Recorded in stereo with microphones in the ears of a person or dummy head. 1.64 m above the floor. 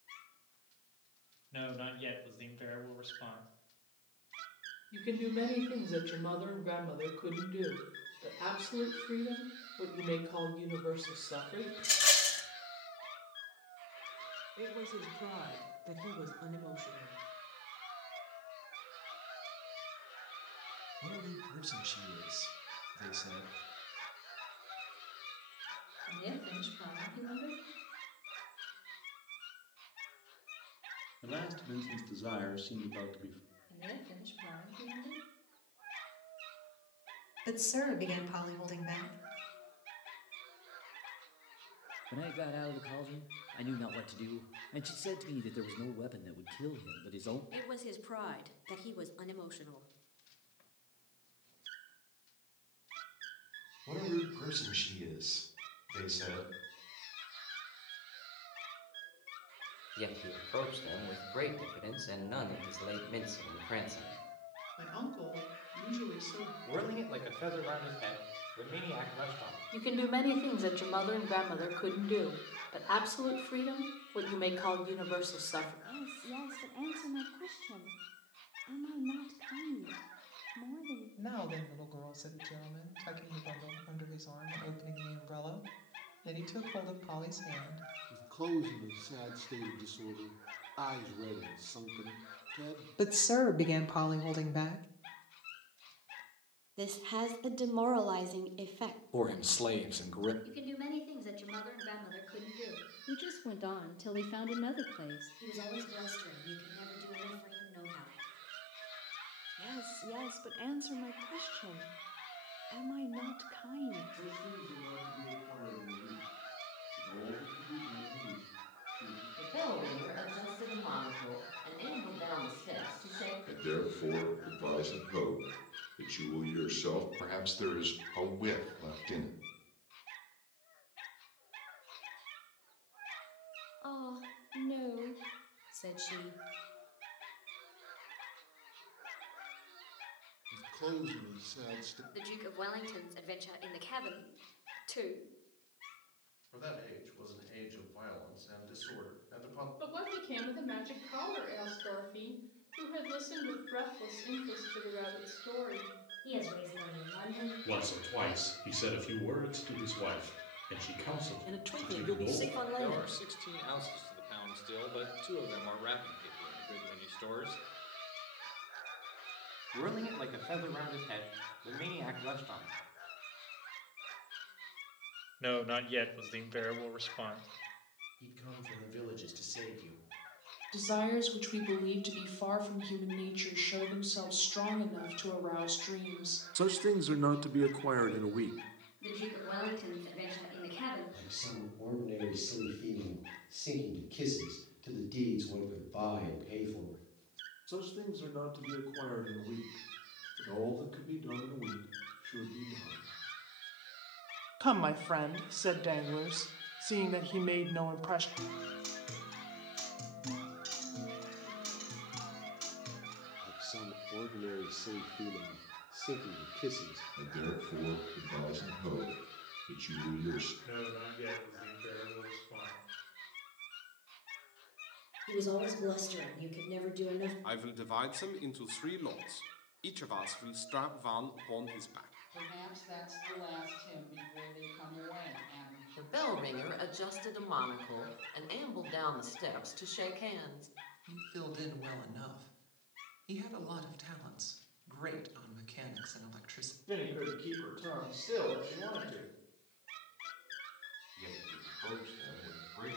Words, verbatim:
No, not yet, was the invariable response. You can do many things that your mother and grandmother couldn't do, but absolute freedom, what you may call universal suffrage? It was his pride that he was unemotional. What a neat person she is, they said. Can you finish playing, he wondered? The last of Vincent's desires seemed about to be... Can you finish playing, he wondered? But sir, began Polly, holding back. When I got out of the cauldron, I knew not what to do, and she said to me that there was no weapon that would kill him but his own. It was his pride that he was unemotional. What a rude person she is, they said. Yet he approached them with great diffidence and none of his late mincing and prancing. My uncle, usually so... Whirling it like a feather round his head, the maniac rushed on. You can do many things that your mother and grandmother couldn't do, but absolute freedom, what you may call universal suffrage. Yes, yes, but answer my question. Am I not kind? More than... Now then, little girl, said the gentleman, tucking the bundle under his arm and opening the umbrella. Then he took hold of Polly's hand. With clothes in a sad state of disorder, eyes red and sunken, Ted... But sir, began Polly, holding back. This has a demoralizing effect. Or in slaves and grip. You can do many things that your mother and grandmother couldn't do. We just went on till we found another place. He was always blustering. You could never do enough for him, no how. Yes, yes, but answer my question. Am I not kind? Those things are not to be acquired in the week. All that can be done in the week. The bellringer adjusted a monocle and angled down the steps to say, I therefore advise and hope that you will yourself, perhaps there is a whiff left in it. Ah, no, said she. With clothes in a sad state. The Duke of Wellington's adventure in the cabin, too. For that age was an age of violence and disorder, and upon... But what became of the magic collar, asked Dorothy, who had listened with breathless interest to the rabbit's story. He has raised money in London. Once or twice, he said a few words to his wife, and she counseled in a twinkling gold. There are sixteen ounces to the pound still, but two of them are wrapping paper in a good many stores. Whirling it like a feather round his head, the maniac rushed on. No, not yet, was the invariable response. He'd come from the villages to save you. Desires which we believe to be far from human nature show themselves strong enough to arouse dreams. Such things are not to be acquired in a week. The Duke of Wellington's adventure in the cabin. Like some ordinary silly feeling, sinking to kisses, to the deeds one could buy and pay for. Such things are not to be acquired in a week, but all that could be done in a week should be done. Come, my friend, said Danglars, seeing that he made no impression. Some ordinary silly feeling, sinking to kisses. I therefore advise and hope that you will yours. No, not yet, was the invariable response. He was always blustering. You could never do enough. I will divide them into three lots. Each of us will strap one upon his back. Perhaps that's the last hymn before they come away, Annie. The bellringer adjusted a monocle and ambled down the steps to shake hands. He filled in well enough. He had a lot of talents, great on mechanics and electricity. Jenny couldn't keep her tongue still if she wanted to. Yet he approached them with great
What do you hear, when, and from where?
1.5 s a man speaking: 35° left (ahead or behind), 2 m
4.9 s a woman speaking: 45° left (ahead or behind), 3.5 m
11.8 s a rattle: 30° left (ahead or behind), 1.5 m
14.6 s a woman speaking: 65° right (ahead or behind), 1.2 m
21.0 s a man speaking: 70° right (ahead or behind), 1.6 m
26.1 s a woman speaking: 65° left (ahead or behind), 6 m
31.2 s a man speaking: 25° left (ahead or behind), 1.4 m
33.7 s a woman speaking: 80° left, 5.5 m
37.5 s a woman speaking: 75° left (ahead or behind), 1.9 m
42.1 s a man speaking: 40° left (ahead or behind), 0.5 m
47.5 s a woman speaking: 50° left (ahead or behind), 0.8 m
53.9 s a man speaking: 10° left (ahead or behind), 4.5 m
60.0 s a man speaking: 45° left (ahead or behind), 1.4 m
64.8 s a woman speaking: 50° left (ahead or behind), 4 m
66.7 s a man speaking: 15° left (ahead or behind), 2.5 m
69.7 s a woman speaking: 20° left (ahead or behind), 1.4 m
75.8 s a woman speaking: 5° right (ahead or behind), 0.7 m
81.2 s a woman speaking: 25° left (ahead or behind), 1.3 m
88.1 s a man speaking: 20° right (ahead or behind), 0.8 m
93.0 s a woman speaking: 20° left (ahead or behind), 0.6 m
96.8 s a woman speaking: 30° right (ahead or behind), 0.8 m
99.1 s a man speaking: 25° left (ahead or behind), 0.9 m
100.4 s a woman speaking: 85° left, 4 m
103.1 s a woman speaking: 30° left (ahead or behind), 0.5 m
105.4 s a woman speaking: 40° left (ahead or behind), 2.5 m
109.6 s a woman speaking: 10° right (ahead or behind), 0.6 m
114.1 s a man speaking: 50° left (ahead or behind), 2 m
119.4 s a woman speaking: 50° left (ahead or behind), 2.5 m
123.5 s a man speaking: 85° left, 3.5 m
127.2 s a man speaking: 30° left (ahead or behind), 1.7 m
133.8 s a woman speaking: 65° left (ahead or behind), 0.9 m
140.5 s a man speaking: 75° right (ahead or behind), 1.0 m
142.1 s a woman speaking: 65° left (ahead or behind), 1.2 m
146.5 s a man speaking: 85° left, 6 m
149.8 s a woman speaking: 60° left (ahead or behind), 5 m
156.2 s a woman speaking: 85° left, 5 m
157.7 s a man speaking: 55° left (ahead or behind), 3.5 m
161.4 s a man speaking: 25° left (ahead or behind), 1.4 m
162.8 s a man speaking: 45° left (ahead or behind), 1.4 m
169.7 s a man speaking: centre (ahead or behind), 2.5 m
175.4 s a man speaking: centre (ahead or behind), 0.8 m
178.2 s a man speaking: 80° left, 4 m
180.7 s a woman speaking: 30° left (ahead or behind), 1.9 m
186.6 s a man speaking: 55° right (ahead or behind), 0.7 m
189.0 s a woman speaking: 50° left (ahead or behind), 2.5 m
191.1 s a man speaking: 40° left (ahead or behind), 3 m
197.7 s a man speaking: 30° left (ahead or behind), 5 m
204.6 s a woman speaking: 20° right (ahead or behind), 0.6 m
208.4 s a guitar: centre (ahead or behind), 4 m
213.4 s a man speaking: 5° left (ahead or behind), 0.7 m
217.2 s a man speaking: 35° right (ahead or behind), 2.5 m
220.6 s a man speaking: 55° left (ahead or behind), 3.5 m
225.3 s a woman speaking: 65° left (ahead or behind), 4.5 m
227.4 s a man speaking: 55° left (ahead or behind), 0.7 m
232.3 s a woman speaking: 15° left (ahead or behind), 5.5 m
236.0 s a woman speaking: 75° left (ahead or behind), 1.6 m
241.1 s a woman speaking: 70° right (ahead or behind), 1.8 m
246.9 s a man speaking: 15° left (ahead or behind), 3 m
251.2 s a man speaking: 15° left (ahead or behind), 4 m